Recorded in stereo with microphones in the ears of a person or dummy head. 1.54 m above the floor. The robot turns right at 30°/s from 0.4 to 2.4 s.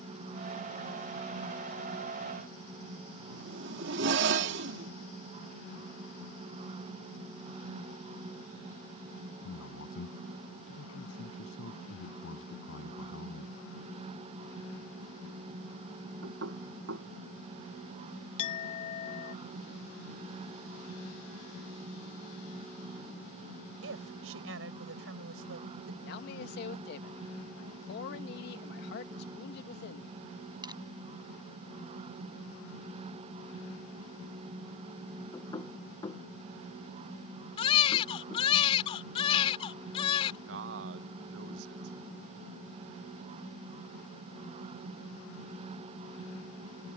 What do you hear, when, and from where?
3.3 s a zipper: 60° right (ahead or behind)
9.4 s a man speaking: 90° left
16.2 s knocking: 90° right
18.4 s a clink: 20° left (ahead or behind)
23.8 s a woman speaking: 75° right (ahead or behind)
26.0 s a man speaking: 70° left (ahead or behind)
30.6 s crushing: 30° right (ahead or behind)
35.3 s knocking: 15° left (ahead or behind)
37.6 s a baby crying: 35° left (ahead or behind)
40.5 s a man speaking: 70° right (ahead or behind)